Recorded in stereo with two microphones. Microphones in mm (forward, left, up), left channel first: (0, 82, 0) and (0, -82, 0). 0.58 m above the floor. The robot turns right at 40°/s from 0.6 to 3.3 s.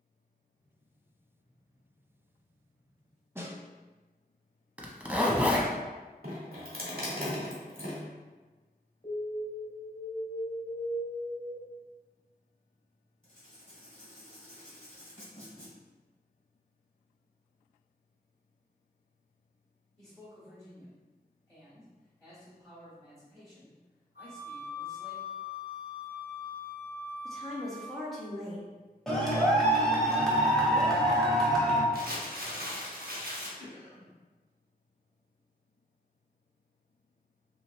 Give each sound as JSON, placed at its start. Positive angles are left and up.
{"t": 3.4, "sound": "a snare drum", "side_deg": -15, "distance_m": 0.6}
{"t": 4.8, "sound": "a zipper", "side_deg": -10, "distance_m": 0.5}
{"t": 6.2, "sound": "dripping", "side_deg": -70, "distance_m": 1.2}
{"t": 9.0, "sound": "an alarm", "side_deg": 30, "distance_m": 1.4}
{"t": 13.2, "sound": "writing", "side_deg": 50, "distance_m": 1.6}
{"t": 20.0, "sound": "a man speaking", "side_deg": 0, "distance_m": 1.6}
{"t": 24.1, "sound": "a flute", "side_deg": -55, "distance_m": 0.9}
{"t": 27.2, "sound": "a woman speaking", "side_deg": 0, "distance_m": 0.6}
{"t": 29.1, "sound": "a clap", "side_deg": 5, "distance_m": 0.7}
{"t": 31.9, "sound": "crumpling", "side_deg": -70, "distance_m": 0.9}
{"t": 33.6, "sound": "a cough", "side_deg": 65, "distance_m": 1.8}